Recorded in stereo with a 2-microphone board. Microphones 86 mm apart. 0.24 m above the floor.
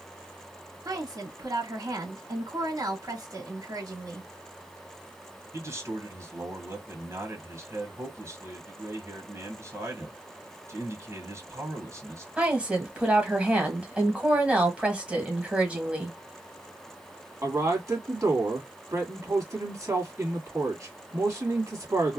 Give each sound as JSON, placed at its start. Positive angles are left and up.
{"t": 0.8, "sound": "a woman speaking", "side_deg": -45, "distance_m": 2.5}
{"t": 5.5, "sound": "a man speaking", "side_deg": -35, "distance_m": 1.6}
{"t": 12.4, "sound": "a woman speaking", "side_deg": -15, "distance_m": 1.3}
{"t": 17.4, "sound": "a man speaking", "side_deg": -35, "distance_m": 2.0}